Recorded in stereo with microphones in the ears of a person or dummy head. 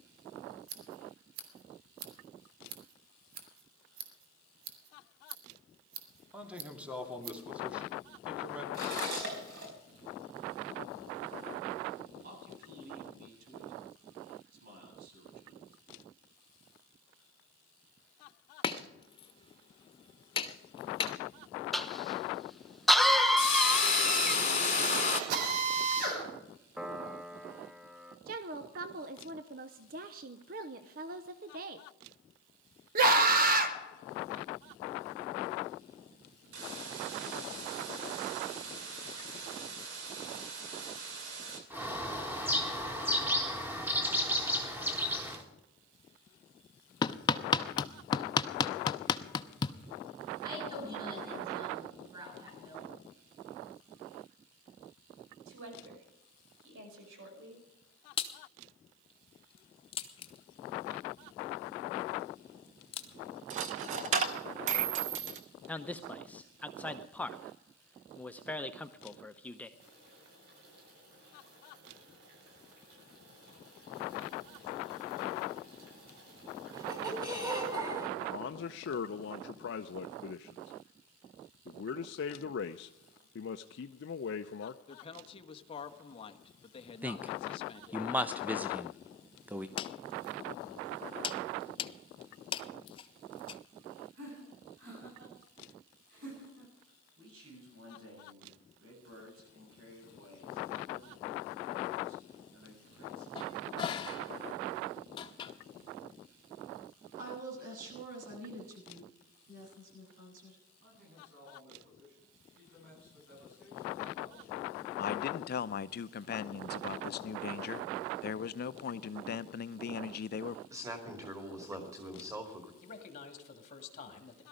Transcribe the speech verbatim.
Planting himself on this position, he commits. Optically between, smiles Sir Richard. General Grumble is one of the most dashing, brilliant fellows of the day. He answered shortly. Found this place, outside the park, and was fairly comfortable for a few days. Bonds are sure to launch reprisal expeditions. If we're to save the race, we must keep them away from our... Their penalty was far from light, but they had Think. not been suspended. You must visit him, though he... We choose one day when the big birds can carry it away. I was as sure as I needed to be, Nathan Smith answered. I didn't tell my two companions about this new danger. There was no point in dampening the energy they were... The snapping turtle was left to himself. He recognized for the first time that the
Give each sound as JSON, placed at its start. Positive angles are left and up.
{"t": 0.7, "sound": "scissors", "side_deg": -60, "distance_m": 3.0}
{"t": 6.3, "sound": "a man speaking", "side_deg": -10, "distance_m": 2.0}
{"t": 8.7, "sound": "cutlery clinking", "side_deg": -65, "distance_m": 4.5}
{"t": 12.2, "sound": "a man speaking", "side_deg": -60, "distance_m": 7.5}
{"t": 18.6, "sound": "chopping", "side_deg": 30, "distance_m": 0.9}
{"t": 21.7, "sound": "a cough", "side_deg": 0, "distance_m": 1.1}
{"t": 23.4, "sound": "frying", "side_deg": 50, "distance_m": 1.6}
{"t": 25.3, "sound": "a drill", "side_deg": -55, "distance_m": 5.0}
{"t": 26.8, "sound": "a piano", "side_deg": 0, "distance_m": 0.6}
{"t": 28.3, "sound": "a woman speaking", "side_deg": -40, "distance_m": 0.7}
{"t": 33.0, "sound": "a scream", "side_deg": -55, "distance_m": 1.6}
{"t": 36.5, "sound": "a hiss", "side_deg": -80, "distance_m": 2.0}
{"t": 41.7, "sound": "a bird", "side_deg": -10, "distance_m": 1.5}
{"t": 47.0, "sound": "hammering", "side_deg": 25, "distance_m": 0.7}
{"t": 50.4, "sound": "a woman speaking", "side_deg": -25, "distance_m": 7.5}
{"t": 55.5, "sound": "a woman speaking", "side_deg": -80, "distance_m": 5.5}
{"t": 58.2, "sound": "a crack", "side_deg": 30, "distance_m": 0.8}
{"t": 63.5, "sound": "a dropped coin", "side_deg": -40, "distance_m": 0.6}
{"t": 65.7, "sound": "a man speaking", "side_deg": 10, "distance_m": 0.6}
{"t": 69.8, "sound": "boiling", "side_deg": -70, "distance_m": 7.5}
{"t": 76.7, "sound": "a squeak", "side_deg": -20, "distance_m": 1.2}
{"t": 78.2, "sound": "a man speaking", "side_deg": 60, "distance_m": 0.6}
{"t": 84.9, "sound": "a woman speaking", "side_deg": 30, "distance_m": 1.3}
{"t": 87.0, "sound": "a man speaking", "side_deg": -10, "distance_m": 0.6}
{"t": 89.8, "sound": "chopping", "side_deg": 25, "distance_m": 0.7}
{"t": 94.2, "sound": "laughter", "side_deg": -65, "distance_m": 9.5}
{"t": 97.2, "sound": "a man speaking", "side_deg": -85, "distance_m": 7.5}
{"t": 103.3, "sound": "a cupboard door", "side_deg": 30, "distance_m": 1.1}
{"t": 107.2, "sound": "a woman speaking", "side_deg": -55, "distance_m": 9.0}
{"t": 110.8, "sound": "a man speaking", "side_deg": -60, "distance_m": 10.0}
{"t": 115.0, "sound": "a man speaking", "side_deg": 55, "distance_m": 0.5}
{"t": 120.7, "sound": "a man speaking", "side_deg": -15, "distance_m": 2.5}
{"t": 122.8, "sound": "a man speaking", "side_deg": 45, "distance_m": 2.5}